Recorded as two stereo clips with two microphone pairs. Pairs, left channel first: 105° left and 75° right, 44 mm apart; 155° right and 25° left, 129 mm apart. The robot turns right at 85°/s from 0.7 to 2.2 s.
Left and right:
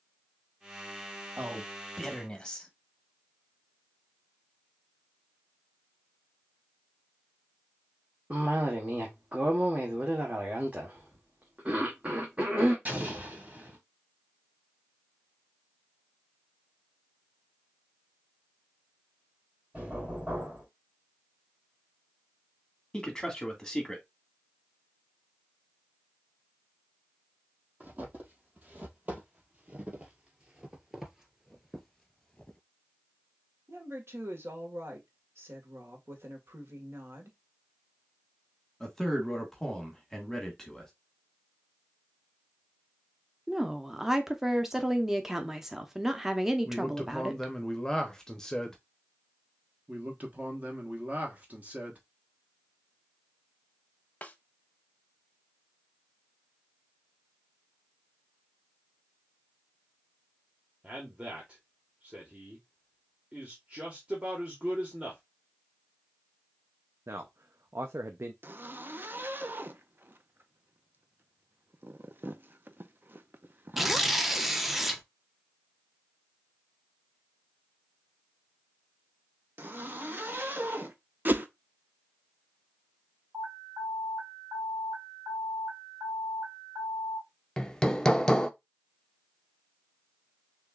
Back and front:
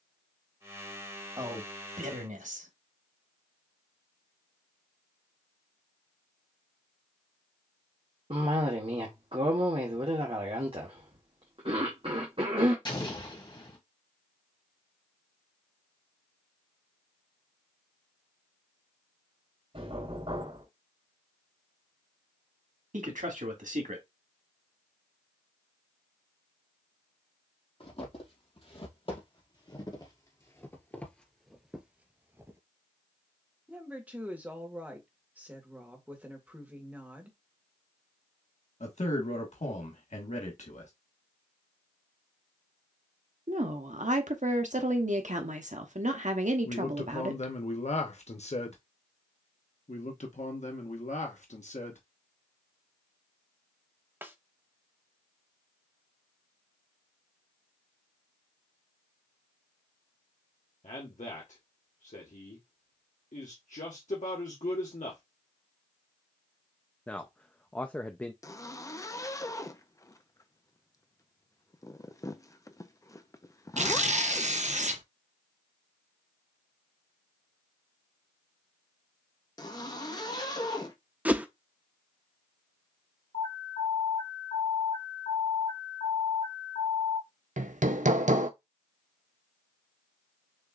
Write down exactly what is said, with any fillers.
Oh, bitterness. Madre mía, cómo me duele la garganta. He could trust her with the secret. Number two is all right, said Rob with an approving nod. A third wrote a poem and read it to us. No, I prefer settling the account myself and not having any we trouble about it. We looked upon them and we laughed and said, We looked upon them and we laughed and said, And that, said he, is just about as good as nothing. Now, Arthur had been...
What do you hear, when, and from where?
1.4 s a man speaking: 45° right, 1.4 m; by 2.7 s 25° left, 1.4 m
8.3 s a cough: 20° right, 1.2 m
12.8 s an explosion: 115° right, 1.8 m
19.7 s knocking: 20° right, 3.5 m
22.9 s a man speaking: 25° left, 1.9 m
27.8 s footsteps: 125° right, 2.5 m; by 32.6 s 55° left, 1.5 m
33.7 s a woman speaking: 55° right, 1.7 m
38.8 s a man speaking: straight behind, 1.5 m
43.5 s a woman speaking: 5° left, 0.8 m
46.6 s a man speaking: 175° left, 0.8 m
49.9 s a man speaking: 130° right, 1.3 m
54.2 s a snare drum: 85° left, 0.8 m
60.8 s a man speaking: 140° right, 1.5 m
67.1 s a man speaking: 80° right, 0.5 m
68.4 s a zipper: 95° right, 0.5 m
73.8 s tearing paper: 10° left, 0.7 m
79.6 s a zipper: 105° right, 0.9 m
81.2 s a whoosh: 55° right, 0.6 m
83.3 s an alarm: 135° right, 4 m
87.6 s hammering: 30° left, 0.5 m